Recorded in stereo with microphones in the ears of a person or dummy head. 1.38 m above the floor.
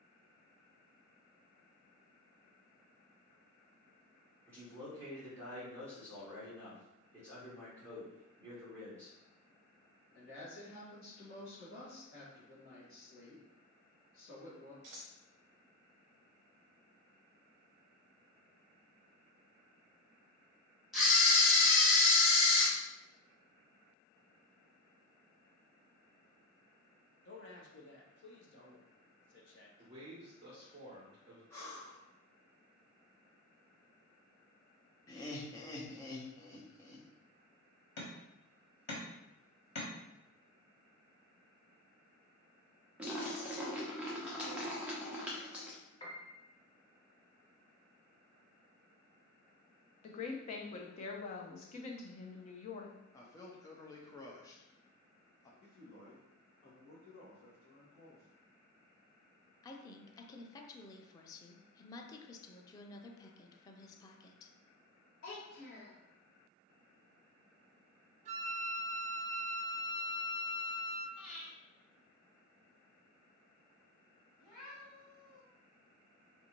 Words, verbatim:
You've located the diagnosis all right enough. It's under my coat, near the ribs. And as it happens to most of us after the night's sleep, so it will. Don't ask me that. Please don't, said Shaggy. The waves thus formed of A great banquet of farewell was given to him in New York. I felt utterly crushed. If you like, I'll work it off after I'm qualified. I think I can effectually force you, and Monte Cristo drew another packet from his pocket. Enter!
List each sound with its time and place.
4.5 s a man speaking: 10° left (ahead or behind), 1.1 m
10.1 s a woman speaking: 55° left (ahead or behind), 1.4 m
14.8 s scissors: 75° right (ahead or behind), 0.6 m
20.9 s a camera shutter: centre (ahead or behind), 0.9 m
27.2 s a man speaking: 65° left (ahead or behind), 0.8 m
29.8 s a man speaking: 35° right (ahead or behind), 0.8 m
31.5 s breathing: 15° left (ahead or behind), 1.1 m
35.1 s laughter: 20° left (ahead or behind), 0.6 m
38.0 s hammering: 65° left (ahead or behind), 1.3 m
43.0 s a splash: 10° right (ahead or behind), 0.7 m
46.0 s a piano: 30° left (ahead or behind), 1.0 m
50.0 s a woman speaking: 40° left (ahead or behind), 0.5 m
53.1 s a man speaking: 20° left (ahead or behind), 0.7 m
55.6 s a man speaking: 50° left (ahead or behind), 1.4 m
59.6 s a woman speaking: 25° left (ahead or behind), 0.5 m
65.2 s a child speaking: 50° left (ahead or behind), 1.5 m
68.2 s a flute: 45° right (ahead or behind), 0.6 m
71.2 s breathing: 35° left (ahead or behind), 1.2 m
74.4 s a cat meowing: 30° left (ahead or behind), 2.0 m